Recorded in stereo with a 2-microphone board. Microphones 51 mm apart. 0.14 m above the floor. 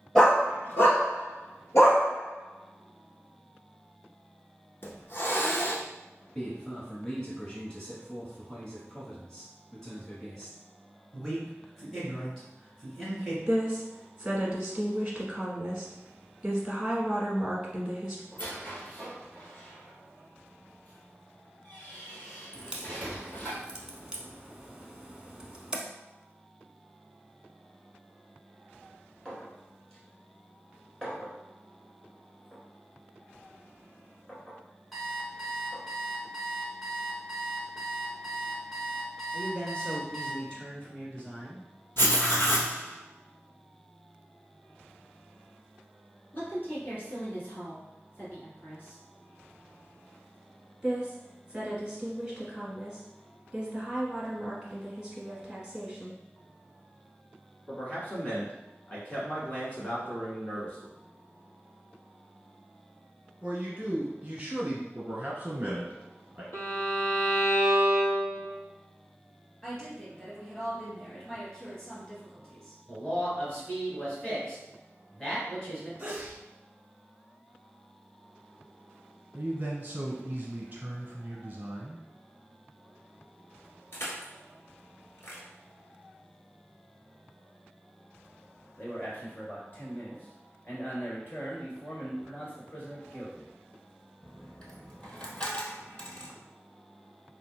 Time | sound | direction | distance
0.1 | a dog barking | 15° left (ahead or behind) | 0.8 m
4.8 | a hiss | 50° left (ahead or behind) | 0.7 m
6.3 | a man speaking | 10° left (ahead or behind) | 1.1 m
11.1 | a man speaking | 10° left (ahead or behind) | 1.5 m
13.5 | a woman speaking | 15° right (ahead or behind) | 1.2 m
18.3 | a squeak | 35° left (ahead or behind) | 1.2 m
22.5 | a crack | 15° right (ahead or behind) | 0.5 m
29.2 | a clink | 15° left (ahead or behind) | 1.0 m
34.9 | an alarm clock | centre (ahead or behind) | 0.7 m
39.3 | a man speaking | 20° left (ahead or behind) | 1.1 m
42.0 | writing | 50° left (ahead or behind) | 0.8 m
46.3 | a woman speaking | 45° left (ahead or behind) | 1.7 m
50.8 | a woman speaking | 10° right (ahead or behind) | 1.1 m
57.7 | a man speaking | 30° left (ahead or behind) | 1.1 m
63.4 | a man speaking | 25° right (ahead or behind) | 1.2 m
65.0 | a man speaking | 25° right (ahead or behind) | 1.7 m
66.5 | a violin | 70° left (ahead or behind) | 0.9 m
69.6 | a woman speaking | 25° left (ahead or behind) | 1.9 m
72.9 | a man speaking | 20° left (ahead or behind) | 1.7 m
76.0 | a sneeze | 15° right (ahead or behind) | 1.3 m
79.3 | a man speaking | 35° right (ahead or behind) | 1.2 m
83.9 | crushing | 60° left (ahead or behind) | 1.2 m
88.8 | a man speaking | 45° left (ahead or behind) | 2.0 m
94.2 | a dropped coin | 20° left (ahead or behind) | 0.6 m